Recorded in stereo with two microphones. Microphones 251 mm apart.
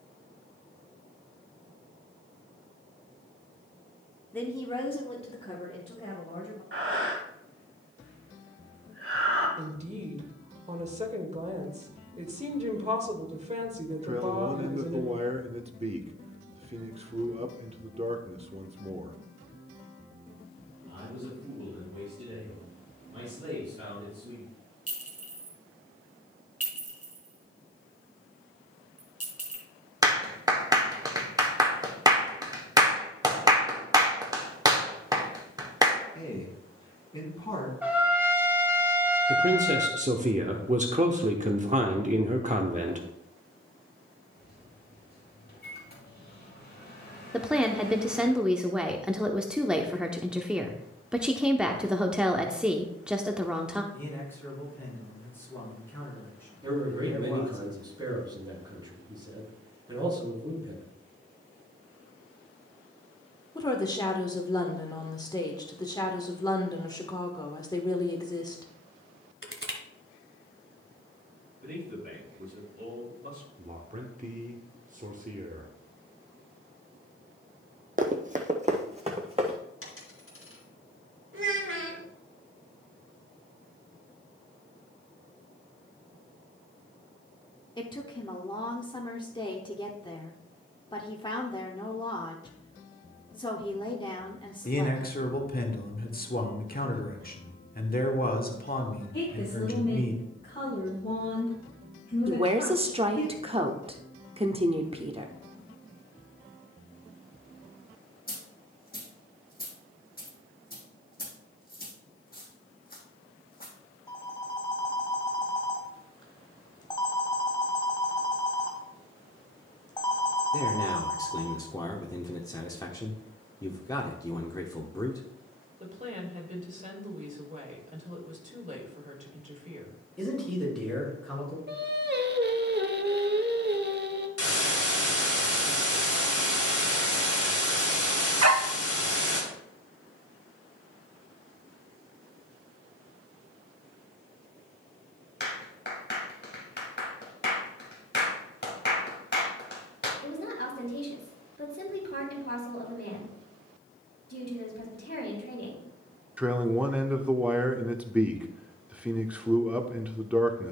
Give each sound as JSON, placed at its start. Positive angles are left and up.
{"t": 4.3, "sound": "a woman speaking", "side_deg": 5, "distance_m": 1.1}
{"t": 6.7, "sound": "breathing", "side_deg": -55, "distance_m": 2.0}
{"t": 9.6, "sound": "a woman speaking", "side_deg": -25, "distance_m": 1.5}
{"t": 14.0, "sound": "a man speaking", "side_deg": -25, "distance_m": 0.9}
{"t": 20.9, "sound": "a man speaking", "side_deg": -25, "distance_m": 4.0}
{"t": 24.9, "sound": "a clink", "side_deg": 70, "distance_m": 3.0}
{"t": 30.0, "sound": "a clap", "side_deg": -15, "distance_m": 1.2}
{"t": 36.1, "sound": "a man speaking", "side_deg": 15, "distance_m": 4.0}
{"t": 37.8, "sound": "a trumpet", "side_deg": -5, "distance_m": 1.0}
{"t": 39.3, "sound": "a man speaking", "side_deg": -30, "distance_m": 0.8}
{"t": 44.4, "sound": "a microwave", "side_deg": 40, "distance_m": 3.5}
{"t": 47.3, "sound": "a woman speaking", "side_deg": -5, "distance_m": 0.7}
{"t": 53.9, "sound": "a man speaking", "side_deg": 10, "distance_m": 4.5}
{"t": 56.6, "sound": "a man speaking", "side_deg": -15, "distance_m": 3.5}
{"t": 63.5, "sound": "a woman speaking", "side_deg": 15, "distance_m": 1.0}
{"t": 69.4, "sound": "crushing", "side_deg": -55, "distance_m": 1.3}
{"t": 71.6, "sound": "a man speaking", "side_deg": -40, "distance_m": 5.0}
{"t": 73.6, "sound": "a man speaking", "side_deg": -30, "distance_m": 0.9}
{"t": 78.0, "sound": "running footsteps", "side_deg": -35, "distance_m": 0.9}
{"t": 79.8, "sound": "a dropped coin", "side_deg": 60, "distance_m": 3.0}
{"t": 81.3, "sound": "a child speaking", "side_deg": -55, "distance_m": 2.5}
{"t": 87.8, "sound": "a woman speaking", "side_deg": 20, "distance_m": 0.9}
{"t": 94.7, "sound": "a man speaking", "side_deg": 35, "distance_m": 1.2}
{"t": 99.1, "sound": "a woman speaking", "side_deg": 25, "distance_m": 3.5}
{"t": 102.3, "sound": "a woman speaking", "side_deg": -25, "distance_m": 0.8}
{"t": 108.3, "sound": "a dropped coin", "side_deg": 35, "distance_m": 3.5}
{"t": 114.1, "sound": "a phone ringing", "side_deg": 15, "distance_m": 1.8}
{"t": 120.5, "sound": "a man speaking", "side_deg": 15, "distance_m": 0.9}
{"t": 125.8, "sound": "a woman speaking", "side_deg": -30, "distance_m": 2.0}
{"t": 130.2, "sound": "a man speaking", "side_deg": 0, "distance_m": 5.5}
{"t": 131.7, "sound": "singing", "side_deg": -40, "distance_m": 0.8}
{"t": 134.4, "sound": "a hiss", "side_deg": 65, "distance_m": 2.5}
{"t": 138.4, "sound": "a dog barking", "side_deg": -85, "distance_m": 0.5}
{"t": 145.4, "sound": "a clap", "side_deg": 45, "distance_m": 2.5}
{"t": 150.2, "sound": "a woman speaking", "side_deg": 40, "distance_m": 3.5}
{"t": 156.4, "sound": "a man speaking", "side_deg": -5, "distance_m": 0.7}